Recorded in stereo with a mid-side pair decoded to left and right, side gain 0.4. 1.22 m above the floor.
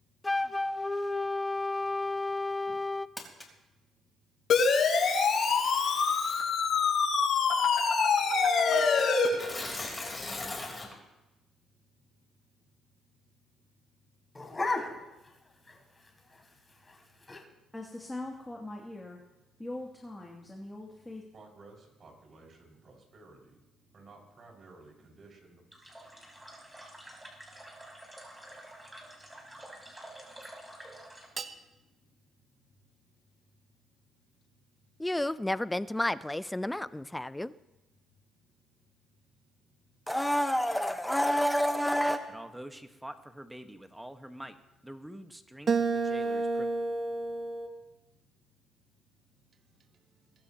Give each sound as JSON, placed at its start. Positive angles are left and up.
{"t": 0.2, "sound": "a flute", "azimuth_deg": 15, "distance_m": 0.6}
{"t": 3.2, "sound": "crumpling", "azimuth_deg": 15, "distance_m": 3.5}
{"t": 4.5, "sound": "a siren", "azimuth_deg": 65, "distance_m": 8.5}
{"t": 9.4, "sound": "tearing paper", "azimuth_deg": 25, "distance_m": 4.0}
{"t": 14.3, "sound": "a dog barking", "azimuth_deg": 25, "distance_m": 3.0}
{"t": 17.7, "sound": "a woman speaking", "azimuth_deg": 10, "distance_m": 2.5}
{"t": 21.3, "sound": "a man speaking", "azimuth_deg": -45, "distance_m": 6.0}
{"t": 25.7, "sound": "a running tap", "azimuth_deg": -10, "distance_m": 6.0}
{"t": 31.4, "sound": "a bell", "azimuth_deg": -50, "distance_m": 1.2}
{"t": 35.0, "sound": "a woman speaking", "azimuth_deg": 10, "distance_m": 0.6}
{"t": 40.1, "sound": "a blender", "azimuth_deg": 5, "distance_m": 1.2}
{"t": 42.3, "sound": "a man speaking", "azimuth_deg": -5, "distance_m": 1.5}
{"t": 45.7, "sound": "a guitar", "azimuth_deg": -50, "distance_m": 2.5}